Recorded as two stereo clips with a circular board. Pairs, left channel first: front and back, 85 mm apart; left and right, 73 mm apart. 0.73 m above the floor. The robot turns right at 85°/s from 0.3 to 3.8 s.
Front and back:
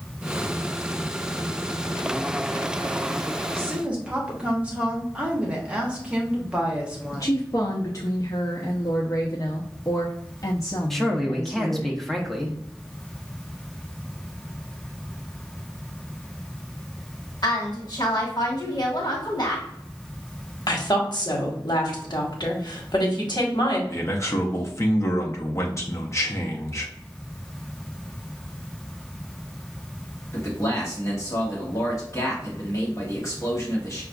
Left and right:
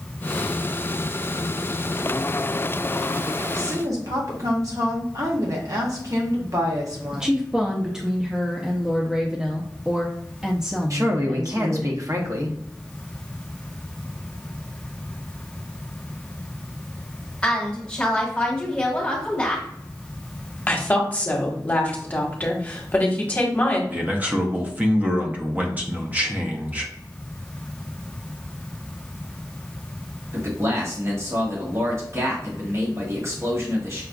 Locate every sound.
3.5 s a woman speaking: 135° right, 1.0 m; by 7.4 s 110° right, 1.0 m
7.1 s a woman speaking: 15° right, 0.5 m
10.9 s a man speaking: 85° right, 0.9 m
17.4 s a woman speaking: 15° left, 1.4 m
20.7 s a woman speaking: 20° left, 1.2 m
23.9 s a man speaking: 35° right, 0.7 m
30.3 s a man speaking: 45° right, 1.3 m